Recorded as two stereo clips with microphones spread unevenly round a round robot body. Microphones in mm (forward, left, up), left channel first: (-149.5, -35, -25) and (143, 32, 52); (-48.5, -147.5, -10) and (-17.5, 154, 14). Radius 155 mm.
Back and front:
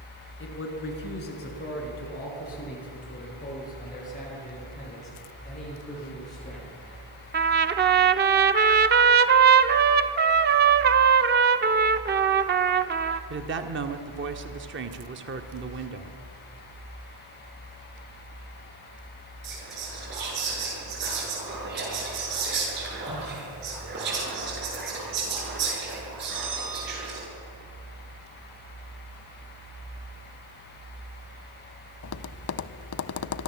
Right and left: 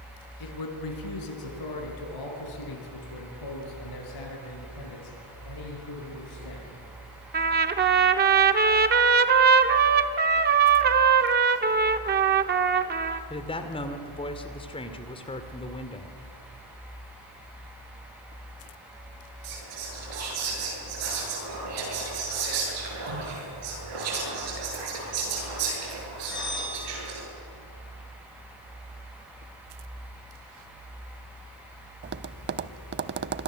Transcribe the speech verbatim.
It would refuse its authority to all proceedings which would impose on their savage independence any improvement or sway. But at that moment the voice of the stranger was heard from the window.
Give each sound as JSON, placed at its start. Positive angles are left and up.
{"t": 0.4, "sound": "a man speaking", "azimuth_deg": -115, "distance_m": 4.0}
{"t": 7.3, "sound": "a trumpet", "azimuth_deg": 65, "distance_m": 0.9}
{"t": 13.3, "sound": "a woman speaking", "azimuth_deg": -40, "distance_m": 1.3}
{"t": 19.4, "sound": "whispering", "azimuth_deg": 70, "distance_m": 9.5}
{"t": 26.3, "sound": "a bell", "azimuth_deg": -20, "distance_m": 5.0}
{"t": 32.0, "sound": "tapping", "azimuth_deg": 140, "distance_m": 0.6}